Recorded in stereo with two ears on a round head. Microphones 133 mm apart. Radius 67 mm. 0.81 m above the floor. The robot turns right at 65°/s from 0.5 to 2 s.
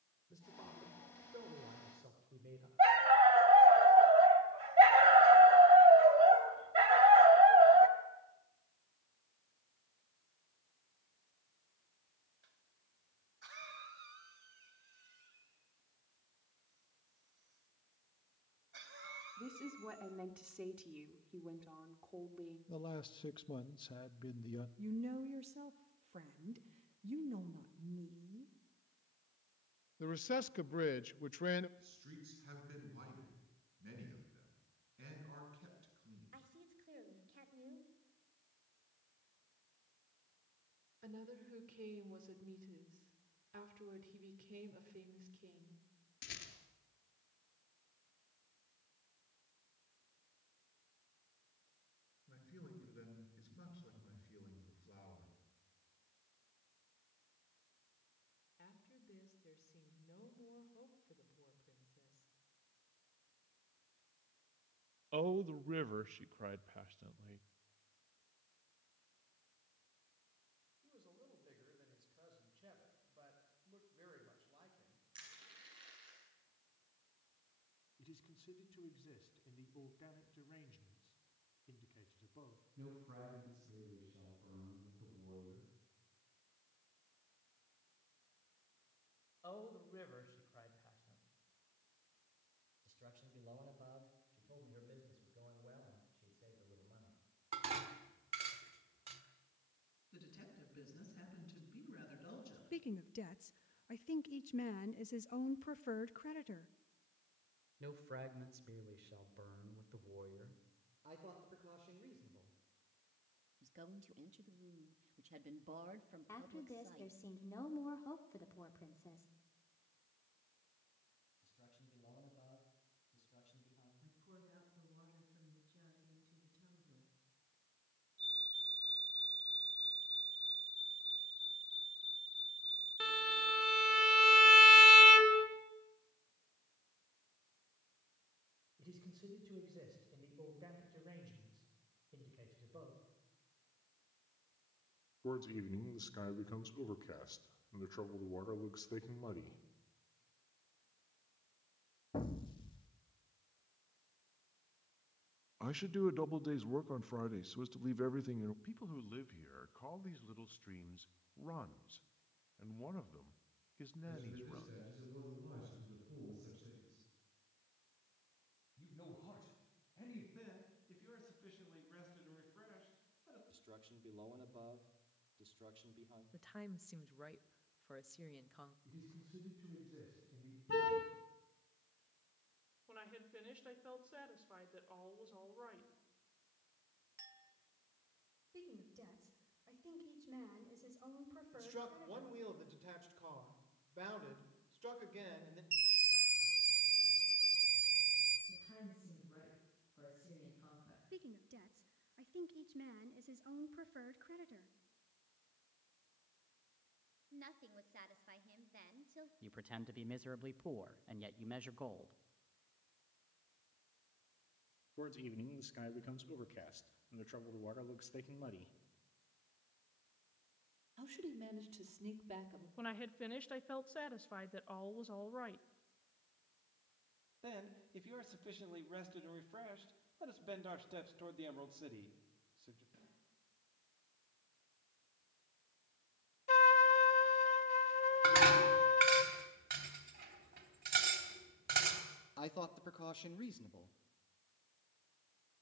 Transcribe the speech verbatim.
Mister Possum filled the line with soft-glue made-up. This is what I meant to say to you, he went on coldly. The last six months had been the... Un- you know yourself, friend. You know not me. The Reseska Bridge, which ran... Streets have been widened, many of them, and are kept clean. I see it clearly, can't you? Another who came was Admetus. Afterward, he became a famous king. My feeling for them is much like my feeling for flowers. After this, there seemed no more hope for the poor princess. Oh, the river, she cried passionately. He was a little bigger than his cousin Cheviot, but looked very much like him. It is considered to exist in the organic derangements indicated above. No fragments say they shall burn with the warrior. Oh, the river, she cried passionately. Destruction below and above. She told me her business was going well and she had saved a little money. The detective business happened to be rather dull, Jill. Speaking of debts, I think each man is his own preferred creditor. No fragments merely shall burn with the warrior. I thought the precaution reasonable. Was going to enter the room, which had been barred from public sight. After this, there seemed no more hope for the poor princess. Destruction below and above, destruction behind. I poured out the water from the jug into the tumbler. It is considered to exist in the organic derangements indicated above. Towards evening, the sky becomes overcast, and the troubled water looks thick and muddy. I should do a double day's work on Friday so as to leave everything in. People who live here call these little streams runs, and one of them is Nanny's Run. It wasn't wise for you to pull such things. You've no heart. Any then, if you are sufficiently rested and refreshed, let us. Destruction below and above, destruction behind. The time seemed ripe for Assyrian conquest. It is considered to exist in the. When I had finished, I felt satisfied that all was all right. Speaking of debts, I think each man is his own preferred. It struck creditor. One wheel of the detached car, bounded, struck again, and then. The time seemed ripe for Assyrian conquest. Speaking of debts, I think each man is his own preferred creditor. Nothing would satisfy him then till. You pretend to be miserably poor, and yet you measure gold. Towards evening, the sky becomes overcast, and the troubled water looks thick and muddy. How should he manage to sneak back? A... When I had finished, I felt satisfied that all was all right. Then, if you are sufficiently rested and refreshed, let us bend our steps toward the Emerald City. Suggest- I thought the precaution reasonable.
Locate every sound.
0.3 s a man speaking: 155° left, 3 m; by 2.7 s 105° right, 3 m
2.8 s a dog barking: 40° right (ahead or behind), 1.9 m
12.4 s a cough: 85° right, 4 m
19.4 s a woman speaking: 10° right (ahead or behind), 1.7 m
22.7 s a man speaking: 35° left (ahead or behind), 0.9 m
24.8 s a woman speaking: 45° right (ahead or behind), 1.4 m
30.0 s a man speaking: 55° left (ahead or behind), 0.6 m
31.8 s a man speaking: 85° right, 7 m
36.3 s a woman speaking: 60° right (ahead or behind), 3 m
41.0 s a woman speaking: 60° right (ahead or behind), 3 m
46.2 s a rattle: 80° left, 3 m
52.3 s a man speaking: 75° left (ahead or behind), 10 m
58.6 s a woman speaking: 75° left (ahead or behind), 3 m
65.1 s a man speaking: 50° right (ahead or behind), 0.6 m
70.8 s a man speaking: 35° right (ahead or behind), 4.5 m
75.2 s crushing: 35° right (ahead or behind), 8.5 m
78.0 s a man speaking: 40° left (ahead or behind), 1.9 m
82.8 s a man speaking: 75° right (ahead or behind), 6 m
89.4 s a man speaking: 20° left (ahead or behind), 4 m
92.8 s a man speaking: 60° right (ahead or behind), 4 m
94.3 s a man speaking: 65° right (ahead or behind), 4 m
97.5 s dishes clattering: 45° right (ahead or behind), 1.8 m
100.1 s a woman speaking: 70° left (ahead or behind), 8 m
102.7 s a woman speaking: 55° left (ahead or behind), 0.7 m
107.8 s a man speaking: 80° right, 2.5 m
111.0 s a man speaking: 45° right (ahead or behind), 2.5 m
113.6 s a woman speaking: 50° right (ahead or behind), 1.4 m
116.3 s a woman speaking: 20° left (ahead or behind), 1.9 m
121.4 s a man speaking: 45° left (ahead or behind), 6.5 m
124.0 s a woman speaking: 65° right (ahead or behind), 7 m
128.2 s a fire alarm: 25° right (ahead or behind), 7.5 m
133.0 s a violin: 5° right (ahead or behind), 2.0 m
138.8 s a man speaking: 30° right (ahead or behind), 4.5 m
145.2 s a man speaking: 25° left (ahead or behind), 1.7 m
152.1 s an explosion: 30° left (ahead or behind), 0.8 m
155.6 s a man speaking: centre (ahead or behind), 0.7 m
158.6 s a man speaking: 10° left (ahead or behind), 0.8 m
164.1 s a man speaking: 75° right (ahead or behind), 8.5 m
168.8 s a man speaking: 25° left (ahead or behind), 4.5 m
170.3 s a man speaking: 5° left (ahead or behind), 9 m
173.5 s a man speaking: 35° right (ahead or behind), 2.0 m
176.3 s a woman speaking: centre (ahead or behind), 0.9 m
178.8 s a man speaking: 30° right (ahead or behind), 6 m
180.7 s a car horn: 85° left, 5 m
182.9 s a woman speaking: 10° right (ahead or behind), 3 m
187.2 s a clink: 20° right (ahead or behind), 1.6 m
188.5 s a woman speaking: 25° right (ahead or behind), 4 m
191.5 s a man speaking: 50° right (ahead or behind), 3.5 m
195.7 s a scream: 65° right (ahead or behind), 4 m
198.5 s a woman speaking: 15° left (ahead or behind), 9 m
201.1 s a woman speaking: 75° right (ahead or behind), 1.3 m
207.3 s a woman speaking: 55° right (ahead or behind), 1.6 m
209.4 s a man speaking: 10° right (ahead or behind), 0.7 m
215.0 s a man speaking: 50° left (ahead or behind), 1.4 m
221.0 s a woman speaking: 45° right (ahead or behind), 2.5 m
222.8 s a woman speaking: 10° left (ahead or behind), 0.8 m
227.4 s a man speaking: 35° right (ahead or behind), 2.0 m
232.9 s a snare drum: 75° right (ahead or behind), 8.5 m
236.5 s a trumpet: 45° left (ahead or behind), 1.0 m
238.2 s dishes clattering: 65° right (ahead or behind), 3.5 m
242.4 s a man speaking: 35° left (ahead or behind), 1.2 m